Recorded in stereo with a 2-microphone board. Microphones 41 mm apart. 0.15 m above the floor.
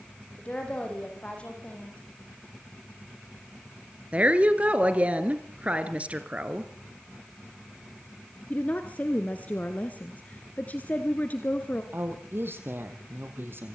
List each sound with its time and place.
0.4 s a woman speaking: 25° left (ahead or behind), 7 m
4.1 s a woman speaking: 30° right (ahead or behind), 2.5 m
8.5 s a woman speaking: 35° left (ahead or behind), 1.7 m
11.9 s a woman speaking: 55° right (ahead or behind), 4 m